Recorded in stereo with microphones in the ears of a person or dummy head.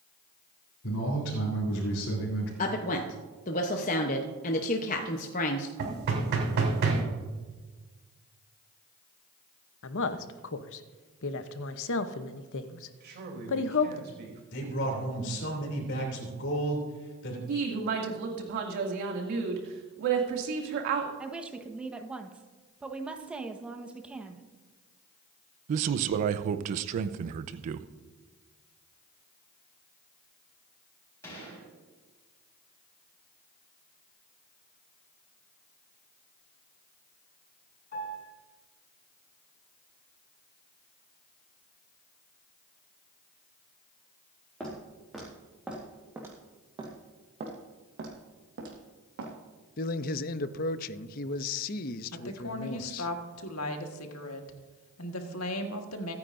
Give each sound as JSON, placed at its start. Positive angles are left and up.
{"t": 0.8, "sound": "a man speaking", "side_deg": 85, "distance_m": 3.0}
{"t": 2.6, "sound": "a woman speaking", "side_deg": 45, "distance_m": 0.9}
{"t": 5.8, "sound": "knocking", "side_deg": -60, "distance_m": 3.5}
{"t": 9.8, "sound": "a woman speaking", "side_deg": 70, "distance_m": 0.8}
{"t": 13.0, "sound": "a man speaking", "side_deg": -55, "distance_m": 3.0}
{"t": 14.5, "sound": "a man speaking", "side_deg": 65, "distance_m": 3.0}
{"t": 17.5, "sound": "a woman speaking", "side_deg": -60, "distance_m": 2.5}
{"t": 21.2, "sound": "a woman speaking", "side_deg": -10, "distance_m": 1.1}
{"t": 25.7, "sound": "a man speaking", "side_deg": -45, "distance_m": 0.6}
{"t": 31.2, "sound": "a gunshot", "side_deg": 15, "distance_m": 4.5}
{"t": 37.9, "sound": "a piano", "side_deg": 50, "distance_m": 7.0}
{"t": 44.6, "sound": "footsteps", "side_deg": 5, "distance_m": 5.0}
{"t": 49.8, "sound": "a man speaking", "side_deg": 50, "distance_m": 0.6}
{"t": 52.1, "sound": "a woman speaking", "side_deg": 80, "distance_m": 1.6}